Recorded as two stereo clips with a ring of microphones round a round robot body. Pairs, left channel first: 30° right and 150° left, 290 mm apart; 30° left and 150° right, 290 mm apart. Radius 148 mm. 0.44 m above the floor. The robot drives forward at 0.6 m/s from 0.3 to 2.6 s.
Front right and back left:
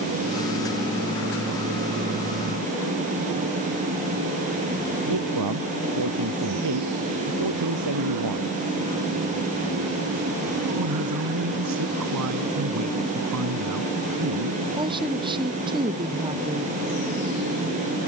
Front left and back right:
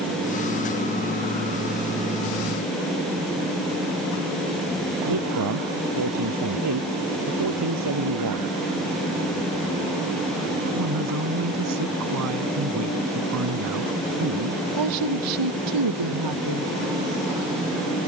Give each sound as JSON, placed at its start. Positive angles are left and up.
{"t": 5.0, "sound": "a man speaking", "azimuth_deg": 175}
{"t": 10.8, "sound": "a man speaking", "azimuth_deg": 180}
{"t": 14.8, "sound": "a woman speaking", "azimuth_deg": -135}